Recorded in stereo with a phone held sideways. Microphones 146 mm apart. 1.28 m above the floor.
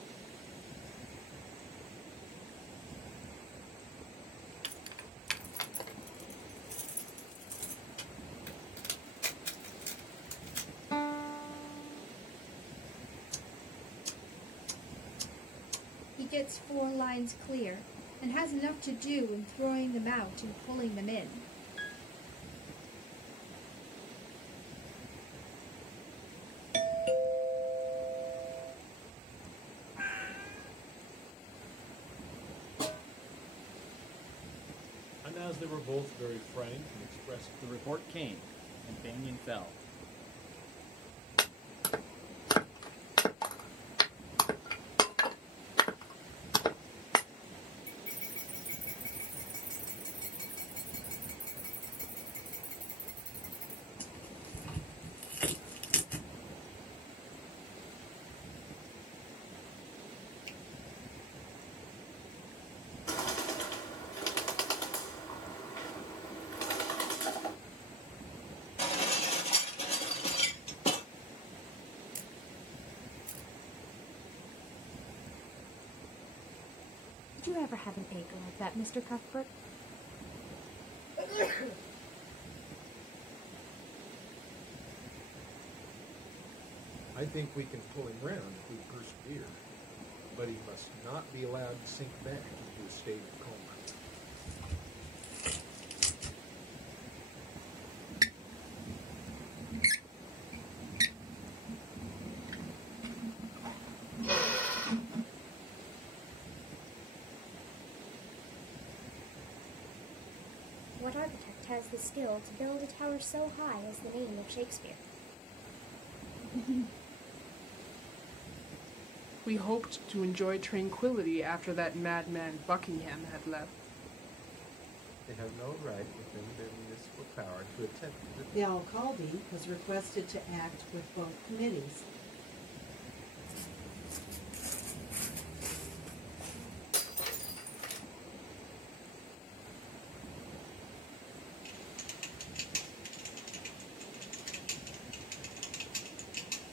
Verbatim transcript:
He gets four lines clear, and has enough to do in throwing them out and pulling them in. And as they were both very frank and expressed, the report came, and Banion fell. Did you ever have an acre like that, Mister Cuthbert? I think we can pull him round if we persevere, but he must not be allowed to sink back into a state of coma. What architect has the skill to build a tower so high as the name of Shakespeare? We hoped to enjoy tranquility after that madman Buckingham had left. They have no right within their municipal power to attempt to... The alcalde was requested to act with both committees.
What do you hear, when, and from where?
4.6 s keys jangling: 50° right (ahead or behind), 0.6 m; by 8.1 s 65° left (ahead or behind), 2 m
8.5 s a crack: 15° left (ahead or behind), 2.5 m
10.9 s a guitar: 25° left (ahead or behind), 0.6 m
13.3 s ticking: 45° right (ahead or behind), 0.8 m
16.2 s a woman speaking: 70° left (ahead or behind), 1.0 m
21.8 s a piano: 5° left (ahead or behind), 1.1 m
26.7 s a doorbell: 60° right (ahead or behind), 0.6 m
30.0 s a cat meowing: 10° right (ahead or behind), 0.8 m
32.8 s a snare drum: 35° left (ahead or behind), 2.5 m
35.2 s a man speaking: centre (ahead or behind), 1.3 m
37.6 s a man speaking: centre (ahead or behind), 0.7 m
41.4 s chopping: 30° left (ahead or behind), 0.7 m
47.9 s cutlery clinking: 30° left (ahead or behind), 2 m
54.0 s tearing paper: 10° left (ahead or behind), 1.4 m
60.5 s a finger snap: 30° right (ahead or behind), 1.0 m
63.1 s a bird: 25° left (ahead or behind), 2.5 m
68.8 s dishes clattering: 45° left (ahead or behind), 1.5 m
72.2 s a camera shutter: 65° right (ahead or behind), 0.7 m
77.4 s a woman speaking: 15° left (ahead or behind), 0.7 m
81.2 s a sneeze: 65° left (ahead or behind), 1.1 m
87.2 s a man speaking: 15° right (ahead or behind), 1.3 m
93.9 s tearing paper: 50° left (ahead or behind), 2.5 m
97.6 s a squeak: 25° right (ahead or behind), 0.5 m
104.2 s a drill: 15° left (ahead or behind), 1.9 m
111.0 s a woman speaking: 70° right (ahead or behind), 0.7 m
116.4 s a giggle: 10° left (ahead or behind), 1.1 m
119.5 s a woman speaking: 5° right (ahead or behind), 0.8 m
125.3 s a man speaking: 5° left (ahead or behind), 1.4 m
128.5 s a woman speaking: 80° left, 1.8 m
133.5 s footsteps: 35° left (ahead or behind), 1.5 m; by 136.8 s 10° right (ahead or behind), 1.9 m
136.9 s breaking glass: 50° left (ahead or behind), 2.5 m
141.7 s typing on a keyboard: 75° left (ahead or behind), 1.5 m